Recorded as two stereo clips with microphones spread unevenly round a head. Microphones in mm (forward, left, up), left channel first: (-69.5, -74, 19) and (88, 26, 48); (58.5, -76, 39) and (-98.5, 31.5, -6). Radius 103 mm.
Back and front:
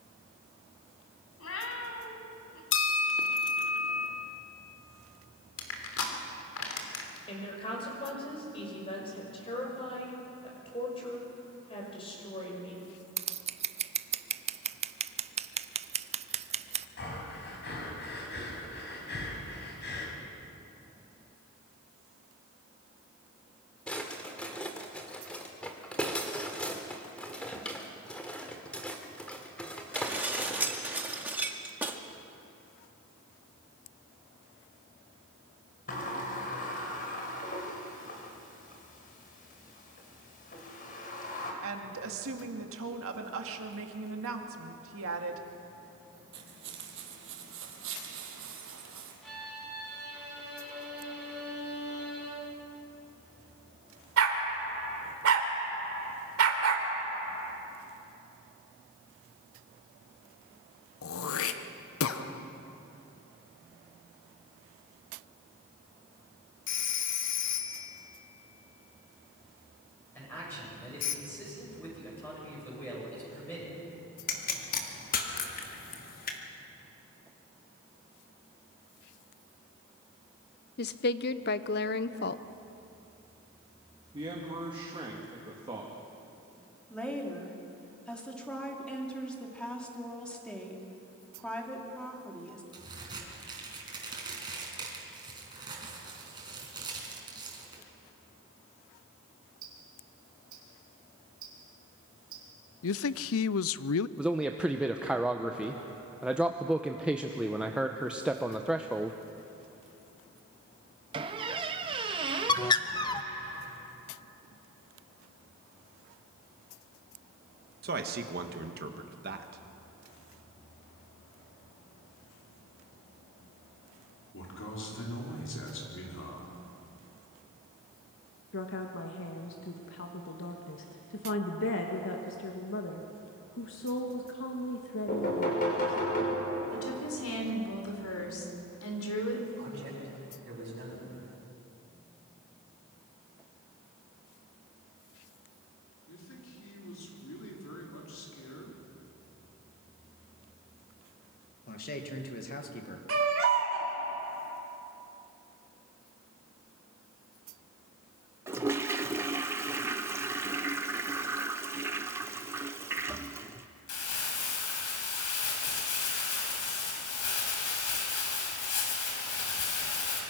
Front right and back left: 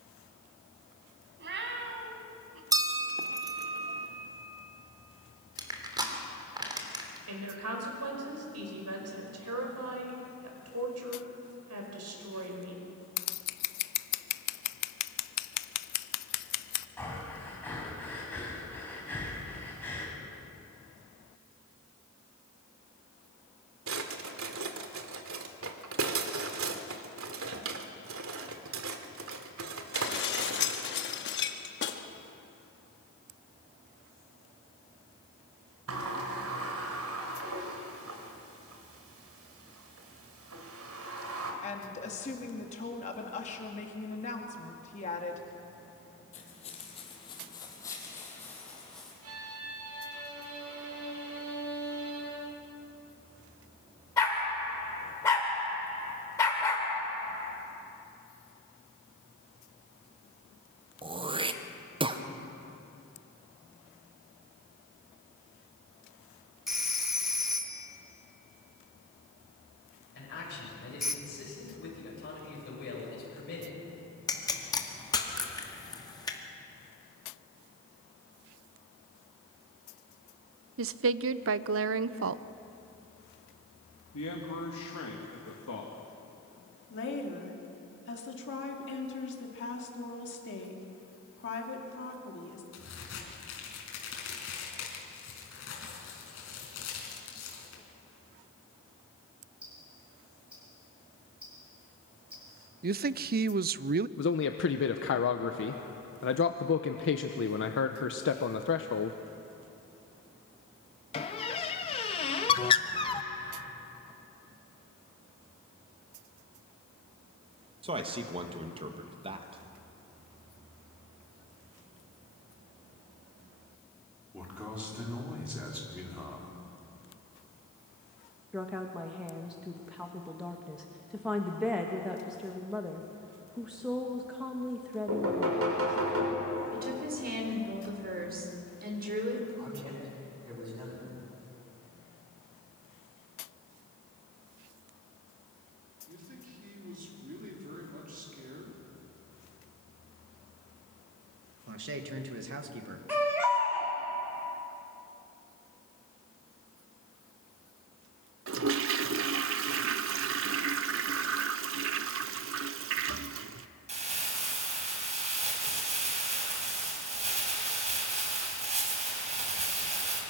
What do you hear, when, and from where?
1.4 s a cat meowing: 175° right, 3 m; by 2.6 s 160° left, 3 m
2.7 s a bell: 135° right, 1.5 m
5.6 s crushing: 140° right, 3 m
7.3 s a woman speaking: 145° left, 5.5 m
13.2 s scissors: 25° right, 0.6 m
17.0 s breathing: 110° right, 4.5 m
23.9 s a drawer: 120° left, 1.6 m
29.9 s dishes clattering: 45° right, 1.6 m
35.9 s a sliding door: 155° left, 3 m
41.6 s a woman speaking: 20° left, 2 m
46.3 s footsteps: 10° left, 3.5 m; by 49.1 s 50° left, 4 m
49.2 s a violin: 125° left, 5 m
54.2 s a dog barking: 35° left, 2.5 m
61.0 s throat clearing: 150° right, 1.1 m
66.7 s a phone ringing: 120° right, 1.5 m
70.2 s a man speaking: 65° right, 9 m
74.3 s a pop: 100° right, 2 m
80.8 s a woman speaking: 165° left, 0.7 m
84.1 s a man speaking: 35° right, 2.5 m
86.9 s a woman speaking: 60° right, 3.5 m
92.7 s a crack: 30° right, 4.5 m
99.6 s ticking: 65° left, 4 m
102.8 s a man speaking: 170° right, 0.5 m
104.2 s a man speaking: 50° right, 0.9 m
111.1 s a squeak: 10° right, 0.9 m
112.5 s a bird: 75° right, 0.9 m
117.8 s a man speaking: 75° left, 1.4 m
124.3 s a man speaking: 130° right, 5 m
128.5 s a woman speaking: 125° right, 1.6 m
135.1 s knocking: 160° left, 5.5 m
136.7 s a woman speaking: 170° right, 4.5 m
139.6 s a man speaking: 75° left, 9 m
146.1 s a man speaking: 165° right, 4.5 m
151.7 s a man speaking: 165° left, 2 m
153.1 s a baby crying: 60° left, 4 m
158.5 s a toilet flushing: 110° left, 0.6 m
163.9 s crumpling: 155° right, 4.5 m